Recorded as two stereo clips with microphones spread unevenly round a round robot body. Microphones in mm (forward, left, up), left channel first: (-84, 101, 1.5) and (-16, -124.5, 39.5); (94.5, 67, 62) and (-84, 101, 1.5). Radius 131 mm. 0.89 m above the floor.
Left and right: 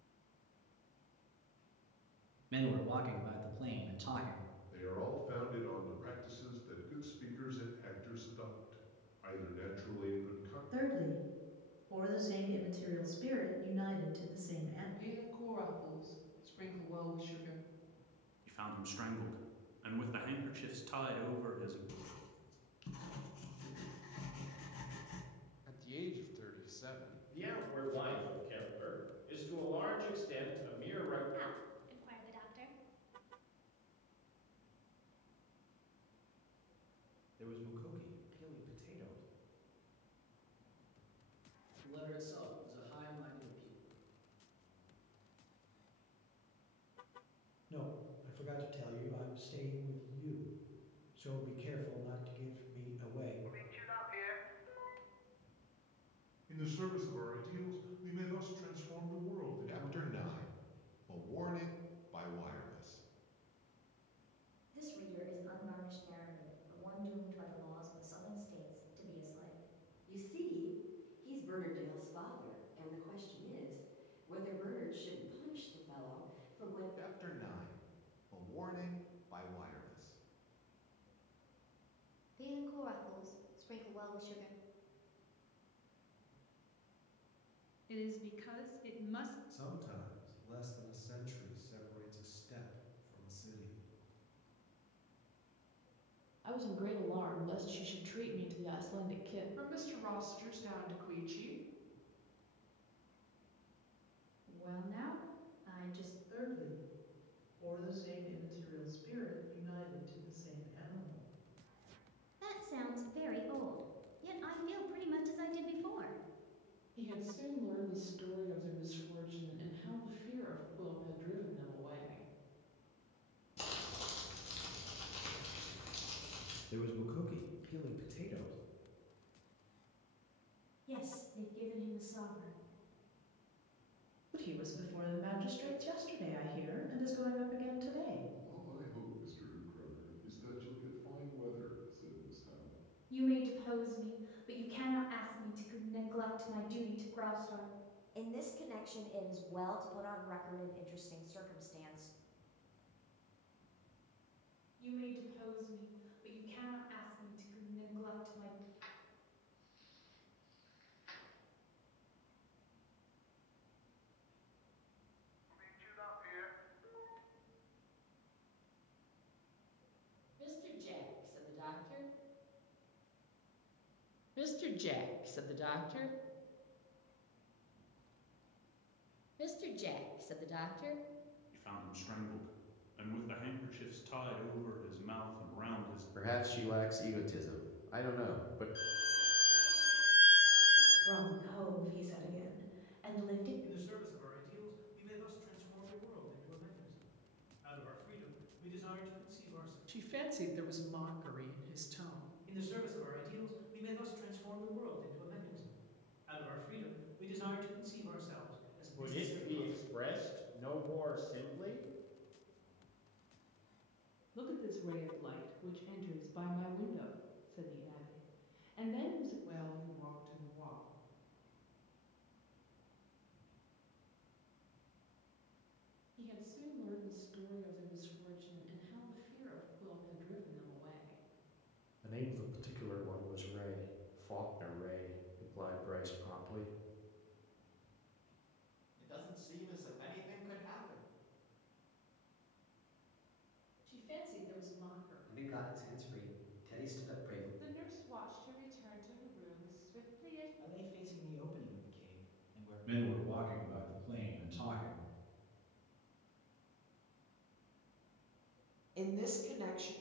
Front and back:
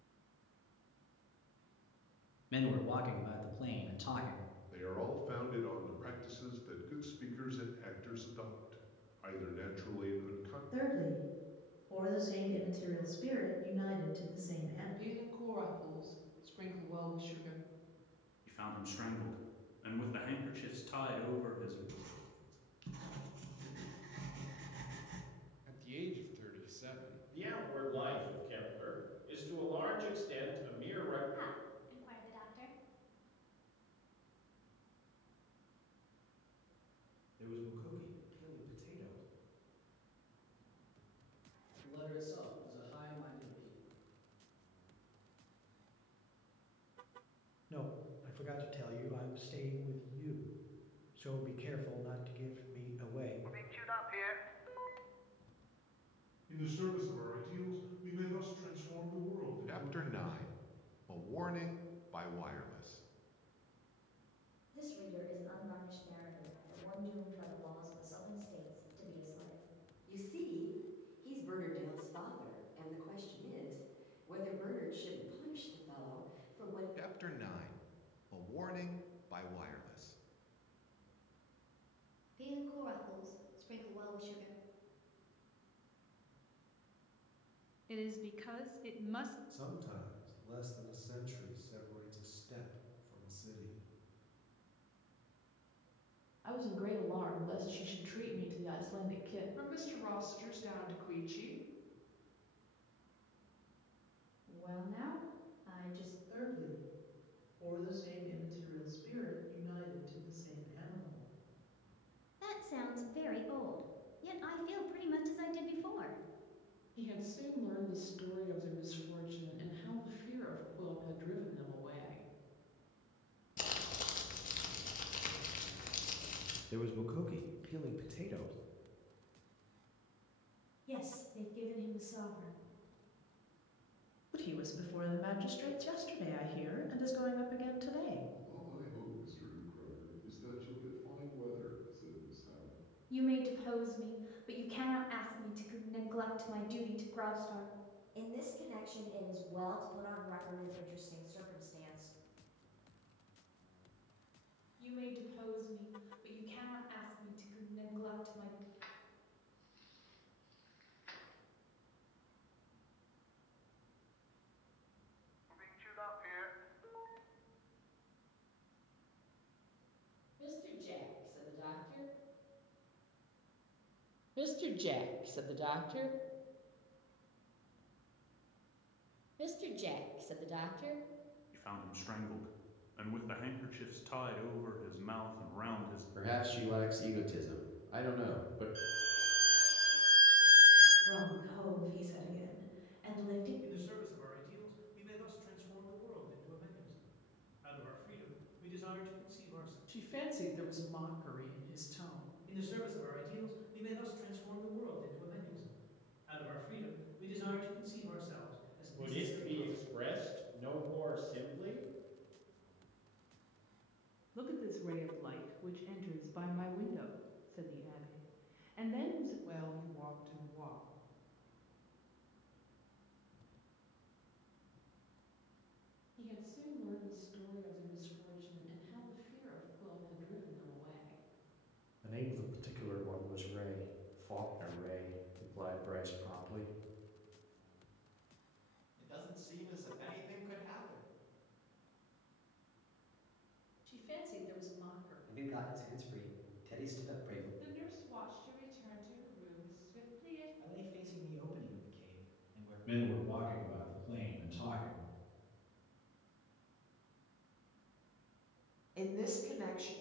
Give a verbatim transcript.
Men were walking by the plane and talking. They are all founded on the practices that good speakers and actors adopt, either naturally and unconsciously. Thirdly, for the same immaterial spirit united to the same end. Peeling core apples, sprinkle well with sugar. He found him strangled, and with the handkerchiefs tied over his. At the age of thirty-seven, the outward life of Kepler is to a large extent a mere re- Ah, inquired the doctor. There was Mukoki peeling potatoes. The letter itself was a high-minded appeal. No, I forgot to tell you I'm staying with you. So be careful not to give me away. We're being chewed up here. In the service of our ideals, we may thus transform the world into Chapter nine. A Warning by Wireless. This reader is an unvarnished narrative of one doomed by the laws of the southern states to be a slave. You see, he's Bernard Dale's father, and the question is whether Bernard shouldn't punish the fellow for what... Chapter nine. A Warning by Wireless. Peel and core apples, sprinkle well with sugar. It is because it must... Sometimes less than a century separates a steppe from a city. I was in great alarm lest she should treat me to the Icelandic kit. From Mister Rosters down to Queechy. Well now, I just... Thirdly, for the same immaterial spirit united to the same animal. That sounds very old, yet I feel pretty much as I did before. He had soon learned the story of their misfortune and how the fear of Quilp had driven them away. There was Mukoki peeling potatoes. Yes, they've given him the sovereign. But he was before the magistrates yesterday, I hear, and is going up again today. All I hope, Mister Hoopdriver, is that you'll get fine weather, said Miss Howe. You may depose me, but you cannot ask me to neglect my duty to Graustark. In this connection, it is well to put on record an interesting circumstance. You may depose me, but you cannot ask me to neglect my... We're being chewed up here. Mister Jack, said the doctor. Mister Jack, said the doctor. Mister Jack, said the doctor. He found him strangled, and with the handkerchiefs tied over his mouth and round his... Perhaps she lacks egotism. I don't know, but... Wrong cove, he said again, and lifting... In the service of our ideals, we may thus transform the world into a mechanism. Out of our freedom, we desire to conceive ourselves. She fancied there was mockery in his tone. In the service of our ideals, we may thus transform the world into a mechanism. Out of our freedom, we desire to conceive ourselves as... Would it be expressed no more simply? Look at this ray of light which enters by my window, said the abbé, and then... Well, you walked and walked. He had soon learned the story of their misfortune and how the fear of Quilp had driven them away. The name of the particular one was Ray. Faulkner Ray, replied Bryce promptly. It doesn't seem as if anything could happen. She fancied there was mockery. Having gotten his hands free, Teddy stood up bravely. The nurse watched her return to her room swiftly as... I lay facing the opening of the cave, and where... Men were walking by the plane and talking. In this connection...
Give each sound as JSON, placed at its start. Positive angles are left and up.
{"t": 2.5, "sound": "a man speaking", "azimuth_deg": -30, "distance_m": 0.6}
{"t": 4.7, "sound": "a man speaking", "azimuth_deg": 85, "distance_m": 1.2}
{"t": 10.7, "sound": "a woman speaking", "azimuth_deg": -105, "distance_m": 1.6}
{"t": 15.0, "sound": "a woman speaking", "azimuth_deg": 125, "distance_m": 1.4}
{"t": 18.5, "sound": "a man speaking", "azimuth_deg": -60, "distance_m": 0.7}
{"t": 21.9, "sound": "writing", "azimuth_deg": 135, "distance_m": 0.6}
{"t": 25.7, "sound": "a man speaking", "azimuth_deg": 170, "distance_m": 0.5}
{"t": 27.3, "sound": "a man speaking", "azimuth_deg": 140, "distance_m": 1.5}
{"t": 31.3, "sound": "a woman speaking", "azimuth_deg": -110, "distance_m": 0.6}
{"t": 37.4, "sound": "a man speaking", "azimuth_deg": -165, "distance_m": 1.1}
{"t": 41.8, "sound": "a man speaking", "azimuth_deg": -90, "distance_m": 1.3}
{"t": 47.7, "sound": "a man speaking", "azimuth_deg": 95, "distance_m": 0.9}
{"t": 53.5, "sound": "a man speaking", "azimuth_deg": 95, "distance_m": 0.6}
{"t": 56.5, "sound": "a man speaking", "azimuth_deg": -150, "distance_m": 1.0}
{"t": 59.7, "sound": "a man speaking", "azimuth_deg": 95, "distance_m": 0.6}
{"t": 64.7, "sound": "a woman speaking", "azimuth_deg": -90, "distance_m": 1.9}
{"t": 70.1, "sound": "a woman speaking", "azimuth_deg": 75, "distance_m": 1.6}
{"t": 77.0, "sound": "a man speaking", "azimuth_deg": 35, "distance_m": 0.5}
{"t": 82.4, "sound": "a woman speaking", "azimuth_deg": 175, "distance_m": 1.0}
{"t": 87.9, "sound": "a woman speaking", "azimuth_deg": 100, "distance_m": 0.6}
{"t": 89.5, "sound": "a man speaking", "azimuth_deg": 130, "distance_m": 1.1}
{"t": 96.4, "sound": "a woman speaking", "azimuth_deg": -140, "distance_m": 0.9}
{"t": 99.6, "sound": "a woman speaking", "azimuth_deg": -45, "distance_m": 0.9}
{"t": 104.5, "sound": "a woman speaking", "azimuth_deg": -125, "distance_m": 1.3}
{"t": 106.3, "sound": "a woman speaking", "azimuth_deg": 125, "distance_m": 1.9}
{"t": 112.4, "sound": "a woman speaking", "azimuth_deg": -35, "distance_m": 0.5}
{"t": 117.0, "sound": "a woman speaking", "azimuth_deg": -10, "distance_m": 1.0}
{"t": 123.6, "sound": "crumpling", "azimuth_deg": 40, "distance_m": 0.6}
{"t": 126.7, "sound": "a man speaking", "azimuth_deg": 105, "distance_m": 0.5}
{"t": 130.9, "sound": "a woman speaking", "azimuth_deg": 45, "distance_m": 1.7}
{"t": 134.3, "sound": "a woman speaking", "azimuth_deg": -15, "distance_m": 0.6}
{"t": 138.3, "sound": "a man speaking", "azimuth_deg": -105, "distance_m": 2.0}
{"t": 143.1, "sound": "a woman speaking", "azimuth_deg": 85, "distance_m": 1.2}
{"t": 148.2, "sound": "a woman speaking", "azimuth_deg": -175, "distance_m": 0.6}
{"t": 154.8, "sound": "a woman speaking", "azimuth_deg": 60, "distance_m": 1.6}
{"t": 158.6, "sound": "keys jangling", "azimuth_deg": 70, "distance_m": 1.2}
{"t": 165.5, "sound": "a man speaking", "azimuth_deg": 90, "distance_m": 0.8}
{"t": 170.4, "sound": "a woman speaking", "azimuth_deg": -75, "distance_m": 1.6}
{"t": 174.4, "sound": "a woman speaking", "azimuth_deg": 120, "distance_m": 0.5}
{"t": 179.4, "sound": "a woman speaking", "azimuth_deg": 140, "distance_m": 0.6}
{"t": 181.5, "sound": "a man speaking", "azimuth_deg": 85, "distance_m": 0.7}
{"t": 186.2, "sound": "a man speaking", "azimuth_deg": 170, "distance_m": 0.7}
{"t": 188.8, "sound": "a violin", "azimuth_deg": 135, "distance_m": 2.0}
{"t": 191.1, "sound": "a woman speaking", "azimuth_deg": -160, "distance_m": 1.5}
{"t": 193.6, "sound": "a man speaking", "azimuth_deg": 100, "distance_m": 1.9}
{"t": 199.9, "sound": "a woman speaking", "azimuth_deg": -105, "distance_m": 0.7}
{"t": 202.5, "sound": "a man speaking", "azimuth_deg": -130, "distance_m": 1.9}
{"t": 209.0, "sound": "a man speaking", "azimuth_deg": 170, "distance_m": 0.6}
{"t": 214.3, "sound": "a woman speaking", "azimuth_deg": 140, "distance_m": 0.6}
{"t": 219.4, "sound": "a woman speaking", "azimuth_deg": 95, "distance_m": 1.2}
{"t": 226.2, "sound": "a woman speaking", "azimuth_deg": -110, "distance_m": 1.1}
{"t": 232.0, "sound": "a man speaking", "azimuth_deg": 155, "distance_m": 0.9}
{"t": 239.0, "sound": "a man speaking", "azimuth_deg": 165, "distance_m": 1.2}
{"t": 243.9, "sound": "a woman speaking", "azimuth_deg": 45, "distance_m": 1.2}
{"t": 245.3, "sound": "a man speaking", "azimuth_deg": 120, "distance_m": 1.7}
{"t": 247.6, "sound": "a woman speaking", "azimuth_deg": -155, "distance_m": 1.2}
{"t": 250.6, "sound": "a man speaking", "azimuth_deg": 155, "distance_m": 1.1}
{"t": 252.9, "sound": "a man speaking", "azimuth_deg": -70, "distance_m": 0.9}
{"t": 259.0, "sound": "a woman speaking", "azimuth_deg": -140, "distance_m": 0.9}